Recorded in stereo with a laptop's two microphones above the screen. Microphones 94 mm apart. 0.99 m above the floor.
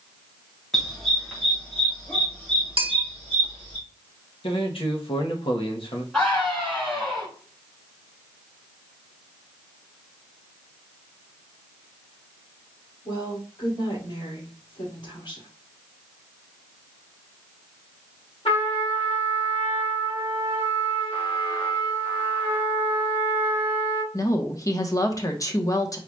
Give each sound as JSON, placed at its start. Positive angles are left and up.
{"t": 0.7, "sound": "a dog barking", "side_deg": 5, "distance_m": 1.8}
{"t": 2.8, "sound": "a bell", "side_deg": -85, "distance_m": 1.0}
{"t": 4.4, "sound": "a man speaking", "side_deg": 70, "distance_m": 1.2}
{"t": 6.1, "sound": "a scream", "side_deg": 5, "distance_m": 3.5}
{"t": 13.1, "sound": "a woman speaking", "side_deg": 55, "distance_m": 2.5}
{"t": 18.4, "sound": "a trumpet", "side_deg": 70, "distance_m": 1.6}
{"t": 24.1, "sound": "a woman speaking", "side_deg": 35, "distance_m": 1.0}